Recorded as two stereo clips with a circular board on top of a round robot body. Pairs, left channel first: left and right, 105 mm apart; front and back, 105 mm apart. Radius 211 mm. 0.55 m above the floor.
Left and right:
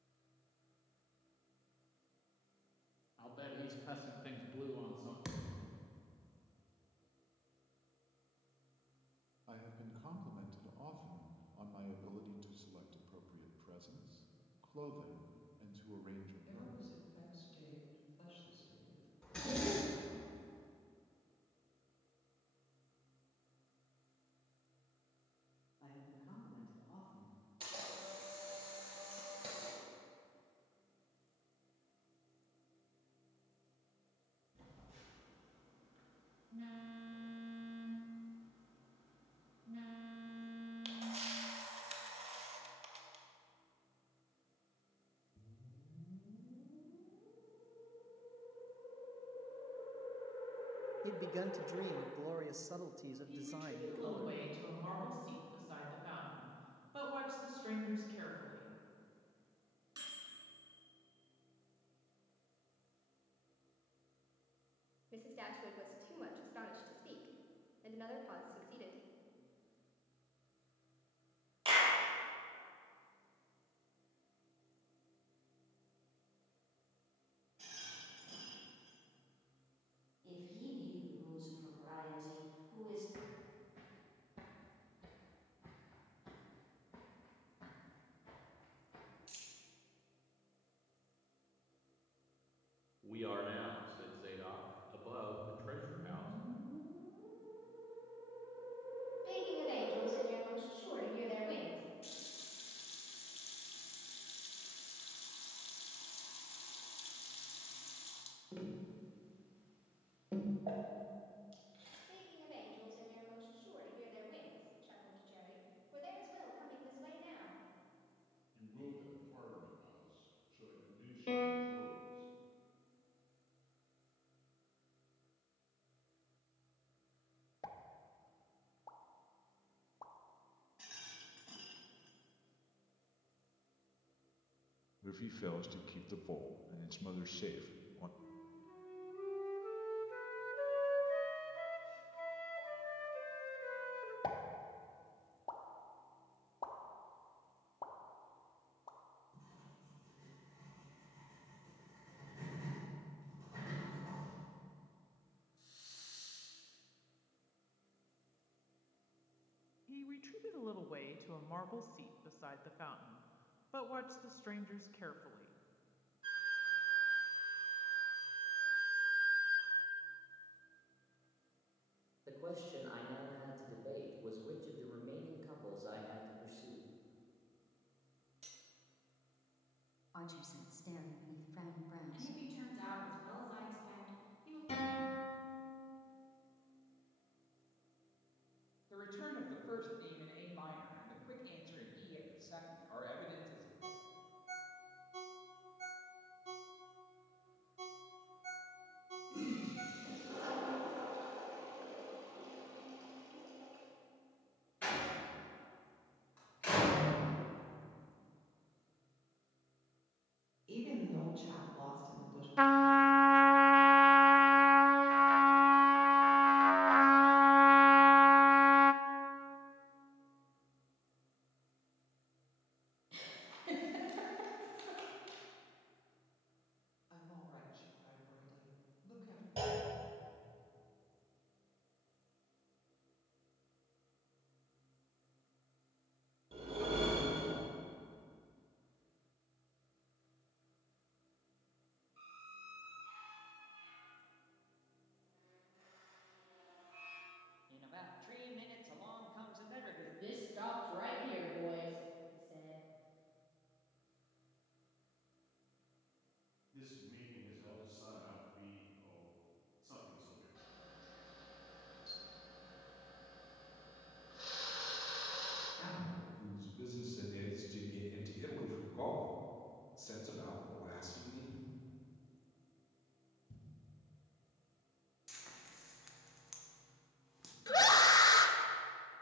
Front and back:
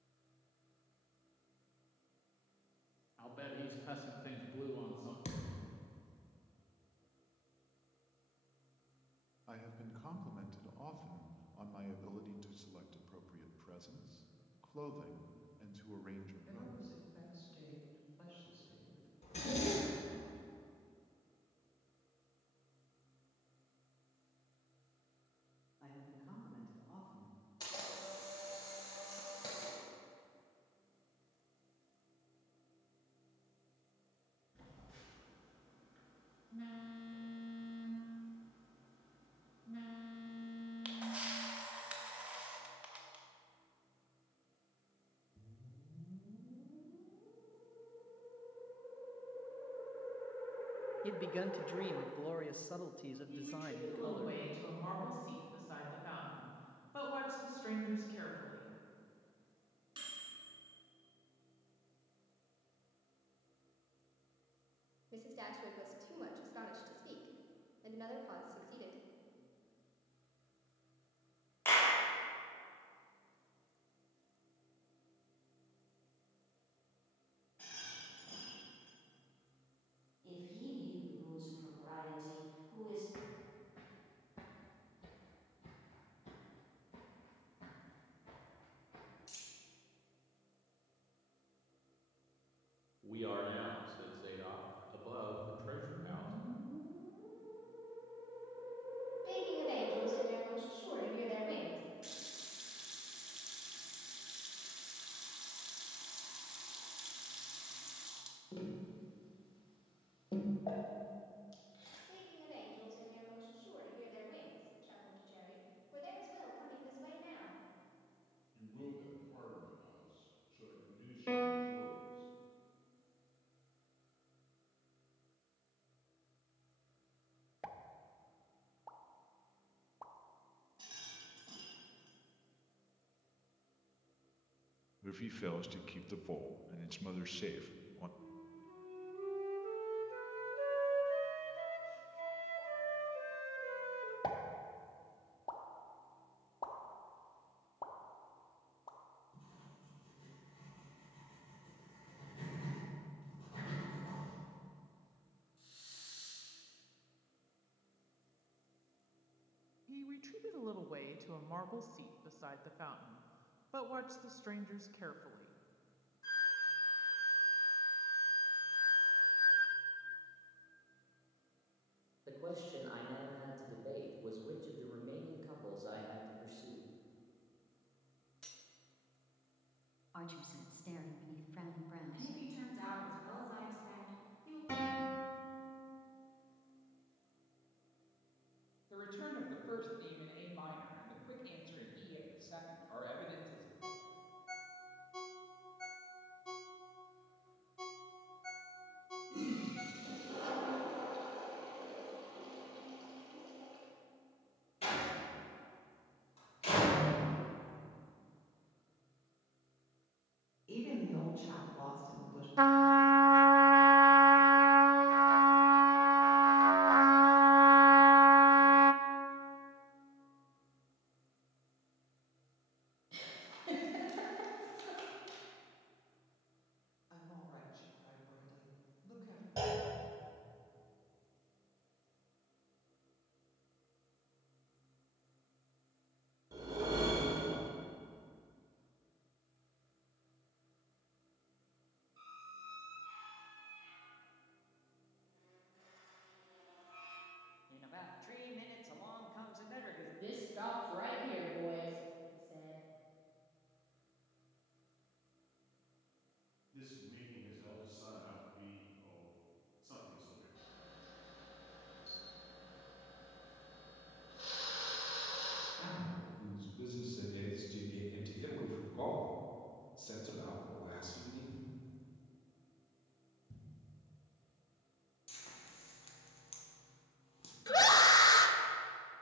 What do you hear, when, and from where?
3.2 s a man speaking: 75° left, 1.7 m; by 5.2 s 60° right, 1.4 m
5.2 s a thud: 5° right, 0.8 m
9.5 s a man speaking: 95° right, 0.9 m
16.5 s a woman speaking: 65° left, 3 m
19.2 s a zipper: 5° left, 0.7 m
25.8 s a man speaking: 80° left, 1.4 m
27.6 s a camera shutter: 50° right, 0.6 m
34.5 s a phone buzzing: 80° right, 2 m
40.9 s a camera shutter: 100° right, 1.0 m
45.4 s a whoosh: 70° left, 1.1 m
51.0 s a man speaking: 65° right, 0.6 m
53.3 s a woman speaking: 65° right, 2.5 m
60.0 s a microwave: 135° right, 1.9 m
65.1 s a woman speaking: 155° right, 1.4 m
71.7 s a clap: 65° right, 2.0 m
77.6 s a rattle: 75° right, 1.3 m
80.2 s a woman speaking: 130° right, 2 m
83.1 s footsteps: 90° right, 1.7 m; by 89.1 s 40° left, 2.5 m
89.3 s a dropped coin: 60° right, 0.6 m
93.0 s a man speaking: 150° right, 1.1 m
95.4 s a whoosh: 130° right, 1.1 m
99.2 s a woman speaking: 45° left, 3 m
102.0 s a running tap: 95° left, 0.9 m
108.5 s tapping: 15° right, 1.3 m
110.7 s crumpling: 55° right, 0.9 m
112.1 s a woman speaking: 50° right, 3 m
118.5 s a man speaking: 45° right, 3 m
121.3 s a piano: 70° left, 0.7 m
127.6 s a pop: 100° left, 0.8 m
130.8 s a rattle: 165° right, 1.4 m
135.0 s a man speaking: 90° left, 0.7 m
138.2 s a flute: 175° left, 0.8 m
144.2 s a pop: 45° left, 0.6 m
149.3 s writing: 35° right, 2.5 m
155.6 s a hiss: 35° left, 0.6 m
159.9 s a woman speaking: 140° left, 0.6 m
166.2 s a flute: 55° right, 1.9 m
172.3 s a man speaking: 140° right, 1.4 m
178.4 s cutlery clinking: 85° right, 1.0 m
180.1 s a woman speaking: 65° left, 1.2 m
182.1 s a woman speaking: 60° left, 3 m
184.7 s a guitar: 70° left, 1.7 m
188.9 s a woman speaking: 40° left, 1.6 m
193.8 s a ringtone: 85° right, 0.6 m
199.3 s a toilet flushing: 140° right, 1.9 m
204.8 s a door slam: 15° left, 2.5 m
210.7 s a woman speaking: 70° right, 3 m
212.6 s a trumpet: 170° right, 0.5 m
223.1 s a giggle: 125° right, 1.3 m
227.1 s a woman speaking: 45° left, 2 m
229.6 s a clunk: 120° right, 1.8 m
236.5 s a whoosh: 125° right, 0.6 m
242.2 s a squeak: 120° right, 1.4 m
247.7 s a man speaking: 55° right, 1.2 m
250.2 s a woman speaking: 115° right, 1.4 m
256.7 s a man speaking: 135° right, 2.0 m
260.6 s a camera shutter: 5° right, 3 m
265.8 s a man speaking: 30° left, 2.5 m
271.5 s a thud: 60° left, 1.9 m
275.3 s frying: straight ahead, 1.4 m
277.7 s a scream: 45° left, 0.8 m